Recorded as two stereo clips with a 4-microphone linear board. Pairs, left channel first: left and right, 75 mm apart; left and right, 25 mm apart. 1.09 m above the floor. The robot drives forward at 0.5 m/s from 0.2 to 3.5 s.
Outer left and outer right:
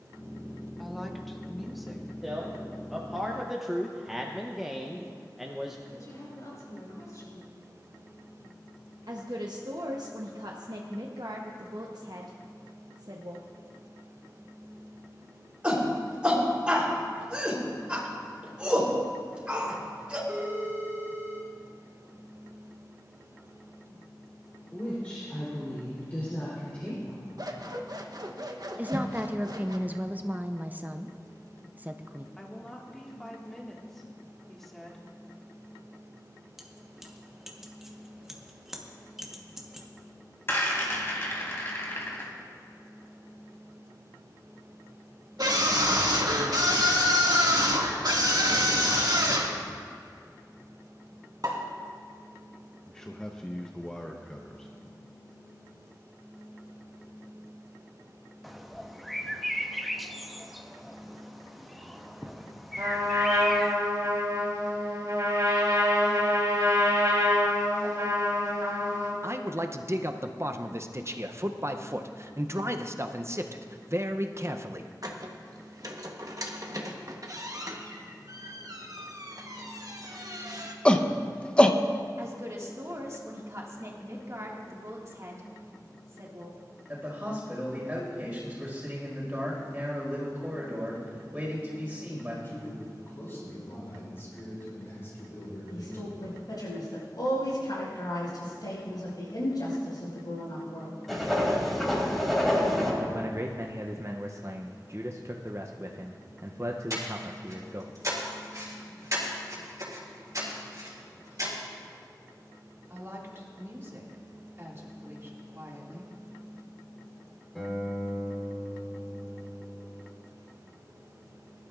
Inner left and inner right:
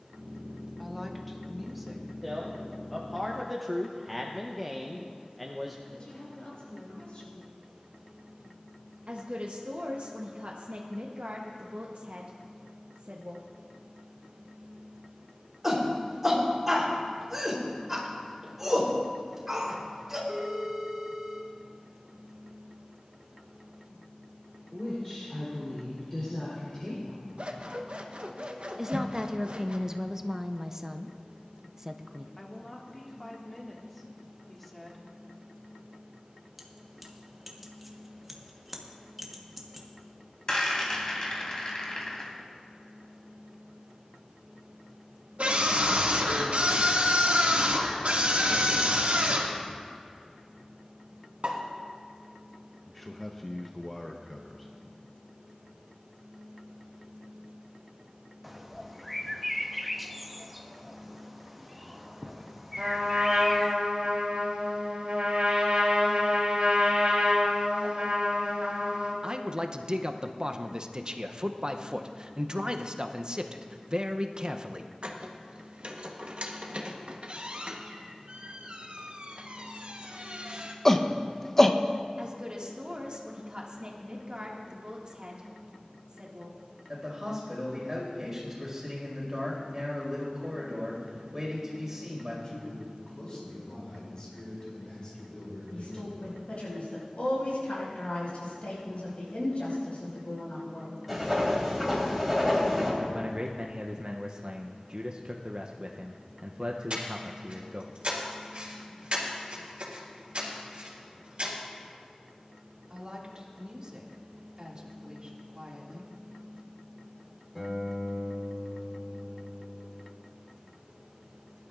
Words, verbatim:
I liked the music. Still, a part of the truth had been gained and was But you haven't answered my question. As good as Thor's when he caught Snake Midgard with the bullet's head, said Wolf. Which, I believe, does not contain one. Is not that your opinion as well as mine, my son? Said the queen. I will not be five minutes, he said. She'll have to use the wire cutters. I would like to dig up the bottom of this ditch here, foot by foot, and dry the stuff and sift it very carefully. As good as Thor's when he caught Snake Midgard with the bullet's head, said Wolf. At the hospital, the outpatients were sitting in the dark, narrow little corridor, waiting to be seen by the Two closely allied in spirit to the master builder. He spoke with the bitterness that always characterized his statements of the injustice of the Gulliman world. When a great many of his men were slain, Judas took the rest with him, and fled to the topmost tiers built. I liked the music, answered Bleach quietly.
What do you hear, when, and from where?
0.8 s a woman speaking: centre (ahead or behind), 1.1 m
2.2 s a man speaking: 5° right (ahead or behind), 1.3 m
5.9 s a woman speaking: 50° left (ahead or behind), 4.5 m
9.1 s a woman speaking: 65° right (ahead or behind), 0.9 m
15.6 s a shout: 15° right (ahead or behind), 3.5 m
20.3 s a phone ringing: 25° right (ahead or behind), 1.3 m
24.7 s a woman speaking: 20° left (ahead or behind), 3.5 m
27.4 s scissors: 60° right (ahead or behind), 0.9 m
28.8 s a woman speaking: 25° right (ahead or behind), 0.6 m
32.4 s a woman speaking: 5° left (ahead or behind), 1.6 m
36.6 s keys jangling: 5° right (ahead or behind), 1.2 m
40.5 s a rattle: 35° left (ahead or behind), 2.5 m
45.4 s a scream: 70° right (ahead or behind), 2 m
51.4 s a pop: 60° right (ahead or behind), 2 m
52.9 s a man speaking: 10° left (ahead or behind), 0.7 m
58.4 s a bird: centre (ahead or behind), 0.6 m
62.8 s a trumpet: 60° right (ahead or behind), 3 m
69.2 s a man speaking: 40° right (ahead or behind), 0.6 m
75.0 s a squeak: 55° right (ahead or behind), 1.1 m
80.8 s a shout: 15° left (ahead or behind), 0.8 m
82.2 s a woman speaking: 45° right (ahead or behind), 1.9 m
86.9 s a man speaking: 20° right (ahead or behind), 5 m
92.4 s a man speaking: 35° left (ahead or behind), 5 m
95.7 s a woman speaking: 70° left (ahead or behind), 5.5 m
101.1 s writing: centre (ahead or behind), 4 m
103.0 s a man speaking: 40° right (ahead or behind), 0.6 m
106.9 s breathing: 50° right (ahead or behind), 3.5 m
112.9 s a woman speaking: 35° right (ahead or behind), 2 m
117.5 s a guitar: 5° left (ahead or behind), 4 m